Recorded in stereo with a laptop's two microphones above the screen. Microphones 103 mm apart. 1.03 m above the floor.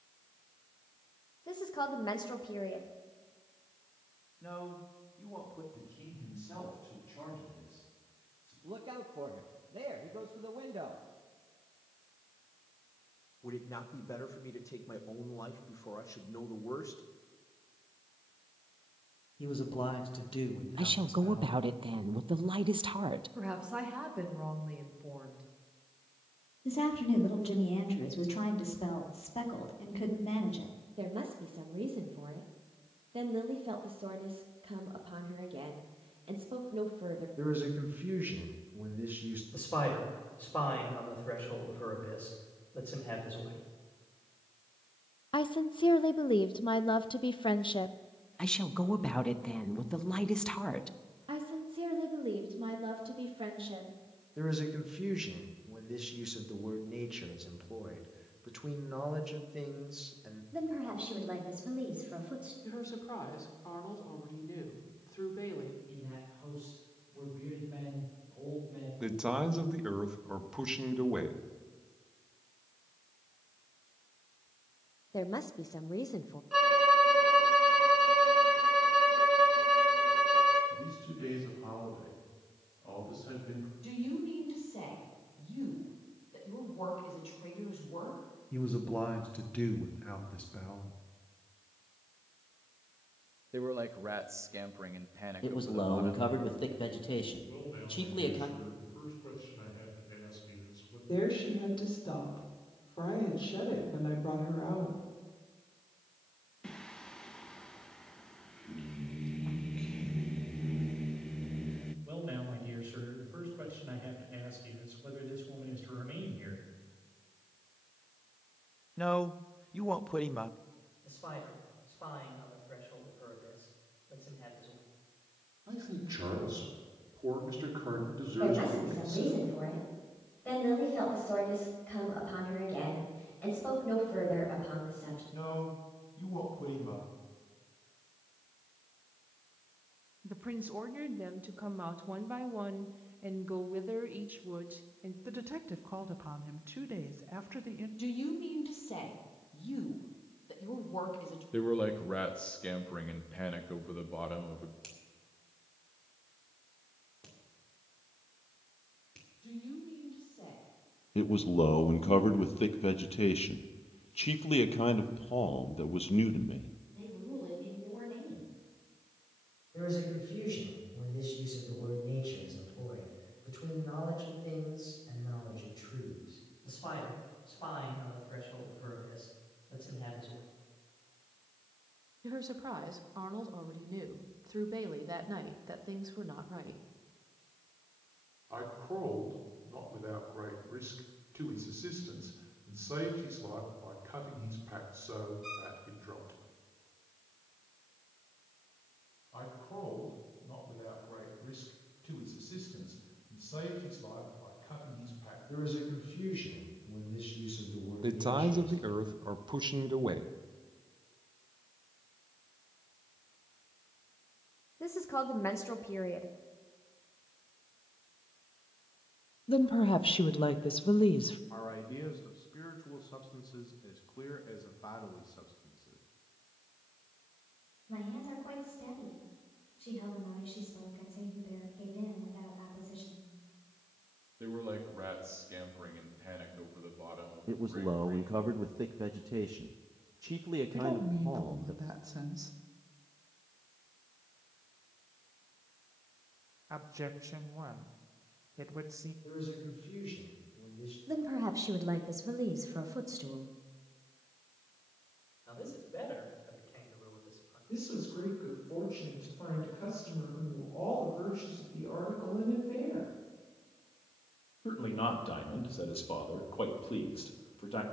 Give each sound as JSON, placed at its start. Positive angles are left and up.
{"t": 1.5, "sound": "a woman speaking", "side_deg": 45, "distance_m": 1.1}
{"t": 4.4, "sound": "a man speaking", "side_deg": 15, "distance_m": 1.9}
{"t": 5.7, "sound": "a man speaking", "side_deg": 25, "distance_m": 3.0}
{"t": 8.6, "sound": "a man speaking", "side_deg": -50, "distance_m": 1.0}
{"t": 13.4, "sound": "a man speaking", "side_deg": 30, "distance_m": 0.9}
{"t": 19.4, "sound": "a man speaking", "side_deg": 55, "distance_m": 1.4}
{"t": 20.8, "sound": "a woman speaking", "side_deg": -55, "distance_m": 0.5}
{"t": 23.4, "sound": "a woman speaking", "side_deg": -10, "distance_m": 1.1}
{"t": 26.6, "sound": "a woman speaking", "side_deg": 75, "distance_m": 1.6}
{"t": 31.0, "sound": "a woman speaking", "side_deg": -60, "distance_m": 0.9}
{"t": 37.4, "sound": "a man speaking", "side_deg": -20, "distance_m": 1.4}
{"t": 39.5, "sound": "a man speaking", "side_deg": 25, "distance_m": 3.5}
{"t": 45.3, "sound": "a woman speaking", "side_deg": 50, "distance_m": 0.6}
{"t": 48.4, "sound": "a woman speaking", "side_deg": 5, "distance_m": 0.9}
{"t": 51.3, "sound": "a woman speaking", "side_deg": -55, "distance_m": 1.7}
{"t": 54.4, "sound": "a man speaking", "side_deg": -5, "distance_m": 1.2}
{"t": 60.5, "sound": "a woman speaking", "side_deg": -10, "distance_m": 2.0}
{"t": 62.6, "sound": "a woman speaking", "side_deg": 35, "distance_m": 2.5}
{"t": 65.9, "sound": "a man speaking", "side_deg": -5, "distance_m": 5.0}
{"t": 69.0, "sound": "a man speaking", "side_deg": -5, "distance_m": 0.8}
{"t": 75.1, "sound": "a woman speaking", "side_deg": 35, "distance_m": 0.5}
{"t": 76.5, "sound": "a violin", "side_deg": -5, "distance_m": 1.8}
{"t": 80.7, "sound": "a man speaking", "side_deg": 45, "distance_m": 6.0}
{"t": 83.8, "sound": "a woman speaking", "side_deg": 80, "distance_m": 5.0}
{"t": 88.5, "sound": "a man speaking", "side_deg": 15, "distance_m": 0.8}
{"t": 93.5, "sound": "a man speaking", "side_deg": -30, "distance_m": 0.8}
{"t": 95.4, "sound": "a man speaking", "side_deg": 55, "distance_m": 1.4}
{"t": 97.5, "sound": "a man speaking", "side_deg": 40, "distance_m": 3.5}
{"t": 101.1, "sound": "a woman speaking", "side_deg": 50, "distance_m": 3.5}
{"t": 106.6, "sound": "singing", "side_deg": 5, "distance_m": 0.6}
{"t": 112.0, "sound": "a man speaking", "side_deg": -15, "distance_m": 3.5}
{"t": 119.0, "sound": "a man speaking", "side_deg": 10, "distance_m": 0.5}
{"t": 121.0, "sound": "a man speaking", "side_deg": 30, "distance_m": 3.5}
{"t": 125.7, "sound": "a man speaking", "side_deg": -40, "distance_m": 3.0}
{"t": 128.4, "sound": "a woman speaking", "side_deg": 15, "distance_m": 5.5}
{"t": 135.3, "sound": "a man speaking", "side_deg": 55, "distance_m": 5.5}
{"t": 140.2, "sound": "a woman speaking", "side_deg": -15, "distance_m": 0.7}
{"t": 145.2, "sound": "a woman speaking", "side_deg": -25, "distance_m": 0.7}
{"t": 148.0, "sound": "a woman speaking", "side_deg": 65, "distance_m": 1.6}
{"t": 151.5, "sound": "a man speaking", "side_deg": 10, "distance_m": 0.8}
{"t": 154.8, "sound": "a finger snap", "side_deg": 5, "distance_m": 2.0}
{"t": 159.4, "sound": "a woman speaking", "side_deg": 55, "distance_m": 4.0}
{"t": 161.2, "sound": "a man speaking", "side_deg": 80, "distance_m": 0.7}
{"t": 166.9, "sound": "a man speaking", "side_deg": 20, "distance_m": 4.0}
{"t": 169.7, "sound": "a man speaking", "side_deg": 40, "distance_m": 6.5}
{"t": 176.6, "sound": "a man speaking", "side_deg": 55, "distance_m": 6.0}
{"t": 182.2, "sound": "a woman speaking", "side_deg": -40, "distance_m": 1.3}
{"t": 188.5, "sound": "a man speaking", "side_deg": -25, "distance_m": 2.0}
{"t": 195.4, "sound": "a violin", "side_deg": 0, "distance_m": 1.0}
{"t": 199.3, "sound": "a man speaking", "side_deg": 65, "distance_m": 5.0}
{"t": 205.5, "sound": "a man speaking", "side_deg": 65, "distance_m": 4.5}
{"t": 208.0, "sound": "a man speaking", "side_deg": -50, "distance_m": 0.7}
{"t": 214.8, "sound": "a woman speaking", "side_deg": 25, "distance_m": 0.9}
{"t": 219.5, "sound": "a woman speaking", "side_deg": 60, "distance_m": 0.7}
{"t": 221.5, "sound": "a man speaking", "side_deg": 40, "distance_m": 0.9}
{"t": 227.9, "sound": "a woman speaking", "side_deg": 70, "distance_m": 6.0}
{"t": 234.4, "sound": "a man speaking", "side_deg": -25, "distance_m": 1.7}
{"t": 237.5, "sound": "a man speaking", "side_deg": -35, "distance_m": 0.6}
{"t": 240.7, "sound": "a woman speaking", "side_deg": -35, "distance_m": 1.0}
{"t": 246.7, "sound": "a man speaking", "side_deg": -30, "distance_m": 0.9}
{"t": 249.2, "sound": "a man speaking", "side_deg": 75, "distance_m": 3.5}
{"t": 251.1, "sound": "a woman speaking", "side_deg": -30, "distance_m": 1.0}
{"t": 255.5, "sound": "a man speaking", "side_deg": 35, "distance_m": 4.0}
{"t": 257.7, "sound": "a woman speaking", "side_deg": 40, "distance_m": 3.0}
{"t": 264.6, "sound": "a man speaking", "side_deg": 65, "distance_m": 1.6}